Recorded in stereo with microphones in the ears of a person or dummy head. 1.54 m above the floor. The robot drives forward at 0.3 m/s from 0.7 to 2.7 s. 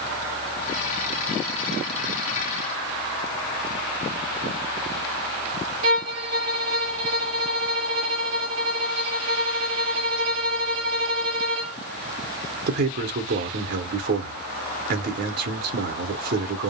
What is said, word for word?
The papers were brought and held before him, and the answering smile that flitted across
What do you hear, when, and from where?
5.8 s a violin: 40° right (ahead or behind), 0.6 m
12.7 s a man speaking: 60° right (ahead or behind), 0.9 m